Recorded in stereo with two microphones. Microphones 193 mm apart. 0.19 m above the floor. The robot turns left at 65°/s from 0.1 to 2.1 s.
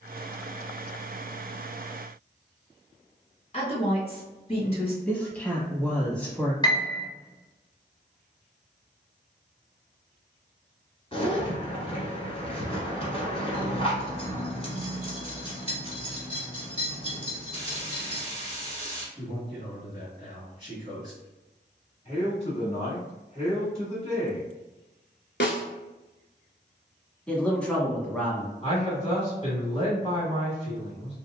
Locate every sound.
3.5 s a woman speaking: 35° left (ahead or behind), 1.8 m
5.1 s a woman speaking: 10° left (ahead or behind), 1.0 m
6.6 s a piano: 25° left (ahead or behind), 0.9 m
11.1 s a zipper: 30° left (ahead or behind), 1.2 m
17.5 s frying: 35° left (ahead or behind), 1.4 m
19.2 s a man speaking: 30° left (ahead or behind), 1.8 m
22.1 s a man speaking: 35° left (ahead or behind), 1.5 m
25.4 s a snare drum: 75° left (ahead or behind), 0.6 m
27.3 s a man speaking: 5° left (ahead or behind), 1.2 m
28.6 s a man speaking: 35° left (ahead or behind), 1.4 m